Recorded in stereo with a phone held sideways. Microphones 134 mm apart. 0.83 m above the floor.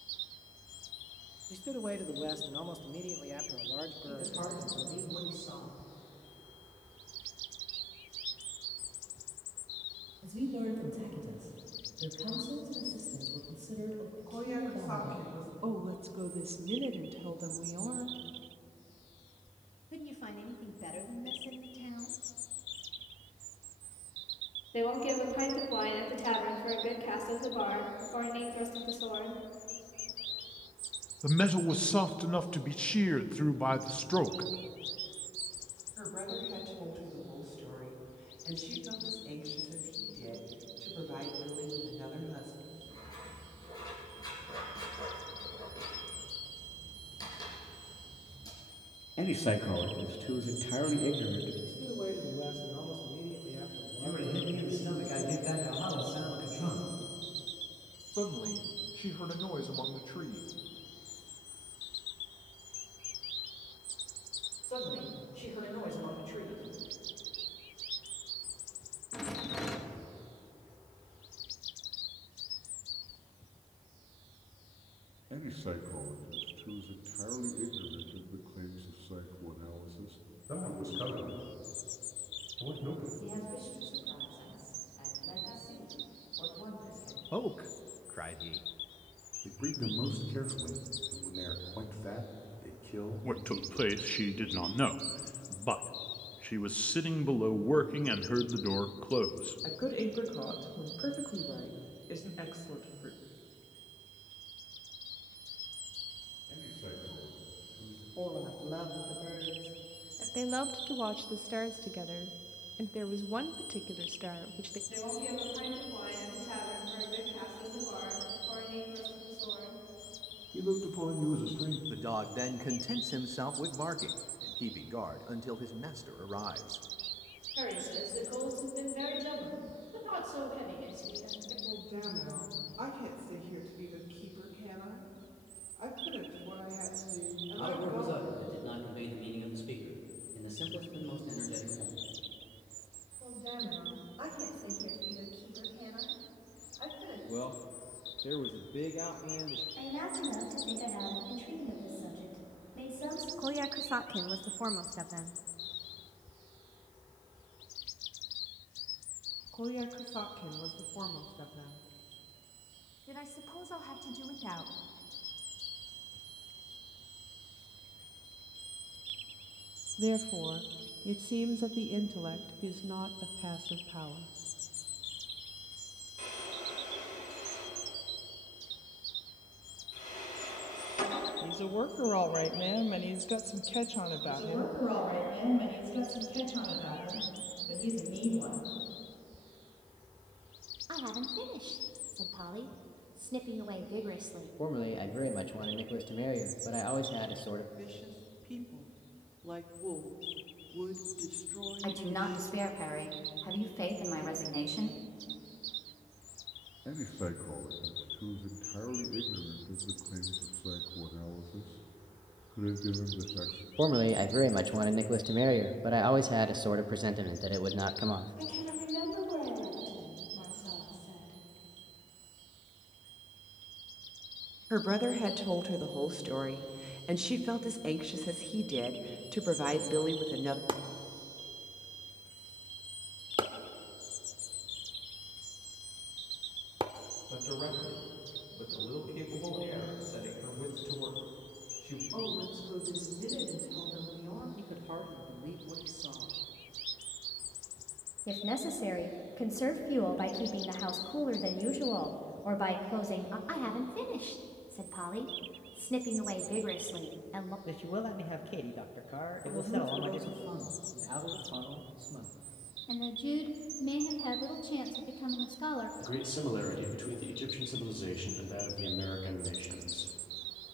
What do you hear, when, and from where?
1.5 s a man speaking: centre (ahead or behind), 1.0 m
4.1 s a woman speaking: 65° left (ahead or behind), 5.5 m
10.2 s a woman speaking: 65° right (ahead or behind), 3.5 m
14.3 s a woman speaking: 25° left (ahead or behind), 6 m
15.6 s a woman speaking: 50° right (ahead or behind), 0.9 m
19.9 s a woman speaking: 60° left (ahead or behind), 1.4 m
24.7 s a woman speaking: 60° left (ahead or behind), 2 m
31.2 s a man speaking: 10° left (ahead or behind), 0.7 m
36.0 s a woman speaking: centre (ahead or behind), 5 m
42.6 s writing: 30° left (ahead or behind), 5 m
49.2 s a man speaking: 50° left (ahead or behind), 1.2 m
51.6 s a man speaking: 40° left (ahead or behind), 2 m
53.9 s a man speaking: 65° left (ahead or behind), 4.5 m
58.1 s a man speaking: 35° left (ahead or behind), 1.1 m
64.7 s a man speaking: 60° left (ahead or behind), 4 m
69.1 s a rattle: centre (ahead or behind), 1.0 m
75.3 s a man speaking: 50° right (ahead or behind), 1.2 m
80.5 s a man speaking: 25° right (ahead or behind), 3.5 m
83.2 s a woman speaking: 45° left (ahead or behind), 6.5 m
87.3 s a man speaking: 10° left (ahead or behind), 0.5 m
89.4 s a man speaking: 15° left (ahead or behind), 1.6 m
93.2 s a man speaking: 10° left (ahead or behind), 0.6 m
99.6 s a woman speaking: 25° left (ahead or behind), 1.4 m
106.5 s a man speaking: 75° left (ahead or behind), 3.5 m
108.2 s a woman speaking: 5° left (ahead or behind), 1.8 m
110.3 s a woman speaking: 10° right (ahead or behind), 0.6 m
114.9 s a woman speaking: 45° left (ahead or behind), 7 m
120.5 s a man speaking: centre (ahead or behind), 1.4 m
121.9 s a man speaking: 25° right (ahead or behind), 0.6 m
127.6 s a woman speaking: 65° right (ahead or behind), 3 m
131.6 s a woman speaking: 50° right (ahead or behind), 2.5 m
137.6 s a man speaking: 55° left (ahead or behind), 3 m
143.2 s a woman speaking: 40° right (ahead or behind), 4 m
147.3 s a man speaking: 55° left (ahead or behind), 0.7 m
149.8 s a woman speaking: 85° left, 4.5 m
153.4 s a woman speaking: 20° right (ahead or behind), 0.5 m
159.5 s a woman speaking: 40° left (ahead or behind), 0.7 m
163.1 s a woman speaking: 20° left (ahead or behind), 1.0 m
170.0 s a woman speaking: 40° right (ahead or behind), 0.5 m
176.2 s a drawer: 75° left (ahead or behind), 5.5 m
181.4 s a woman speaking: 50° left (ahead or behind), 0.6 m
184.2 s a woman speaking: 45° left (ahead or behind), 5 m
190.9 s a woman speaking: 35° right (ahead or behind), 1.2 m
194.6 s a man speaking: 40° left (ahead or behind), 0.8 m
197.8 s a woman speaking: 5° right (ahead or behind), 1.6 m
201.8 s a woman speaking: 25° left (ahead or behind), 1.7 m
206.8 s a man speaking: 20° left (ahead or behind), 0.9 m
213.8 s a man speaking: 35° right (ahead or behind), 0.6 m
218.4 s a woman speaking: 80° left, 4 m
224.7 s a woman speaking: 5° right (ahead or behind), 1.0 m
230.7 s chopping: 40° right (ahead or behind), 0.6 m
237.3 s a man speaking: 65° left (ahead or behind), 4 m
242.1 s a woman speaking: 30° left (ahead or behind), 5 m
244.6 s a woman speaking: 65° right (ahead or behind), 1.4 m
248.3 s a woman speaking: 25° left (ahead or behind), 1.4 m
253.5 s a woman speaking: 15° left (ahead or behind), 1.2 m
257.7 s a man speaking: 50° left (ahead or behind), 0.8 m
259.4 s a man speaking: 40° right (ahead or behind), 1.7 m
262.9 s a woman speaking: 35° left (ahead or behind), 1.3 m
266.0 s a man speaking: 40° left (ahead or behind), 2 m